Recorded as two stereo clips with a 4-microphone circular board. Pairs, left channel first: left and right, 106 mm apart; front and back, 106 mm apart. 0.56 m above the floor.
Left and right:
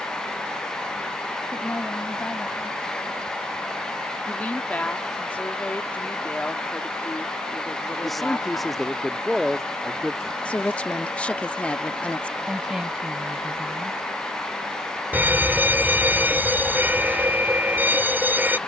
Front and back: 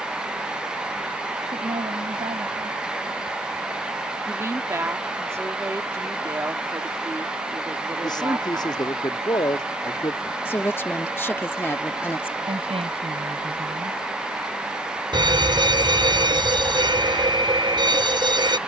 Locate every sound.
1.5 s a woman speaking: 160° left
4.3 s a woman speaking: 150° left
8.0 s a man speaking: straight ahead
10.4 s a woman speaking: 30° left
12.4 s a woman speaking: 170° right
15.1 s a fire alarm: 160° right